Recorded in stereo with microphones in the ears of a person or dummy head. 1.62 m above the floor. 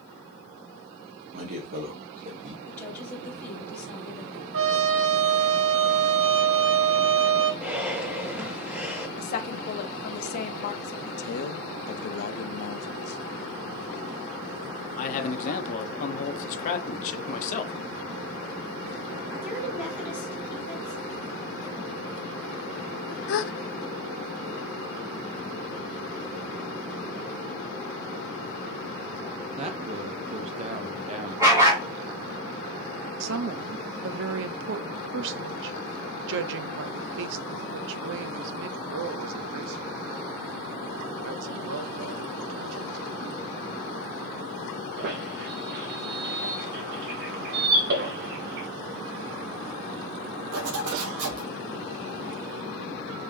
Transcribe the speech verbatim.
My dear fellow, let me. The judges of the field decided that the second bullet on the same marks of the tail of the Rocky Mountains. I have an example of Humboldt's craftsmanship myself. Are there any Methodist heathens? That road goes down and down. Someone, a very important personage, judging by the pace with which rain was making roads in this road. That's a well thought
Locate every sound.
1.3 s a man speaking: 45° right (ahead or behind), 1.2 m
2.7 s a woman speaking: 5° left (ahead or behind), 1.8 m
4.5 s a trumpet: 65° right (ahead or behind), 0.9 m
7.6 s breathing: 10° right (ahead or behind), 1.0 m
9.2 s a woman speaking: 55° left (ahead or behind), 0.9 m
11.1 s a man speaking: 55° left (ahead or behind), 0.6 m
15.0 s a man speaking: 45° left (ahead or behind), 0.8 m
19.3 s a woman speaking: 5° right (ahead or behind), 2.5 m
23.3 s a gasp: 70° left (ahead or behind), 0.6 m
29.6 s a man speaking: 40° right (ahead or behind), 0.8 m
31.4 s a dog barking: 15° right (ahead or behind), 3 m
33.2 s a woman speaking: 70° right (ahead or behind), 0.7 m
38.8 s a man speaking: 85° right, 0.6 m
45.0 s a squeak: 55° right (ahead or behind), 1.2 m
50.5 s a zipper: 75° right (ahead or behind), 1.0 m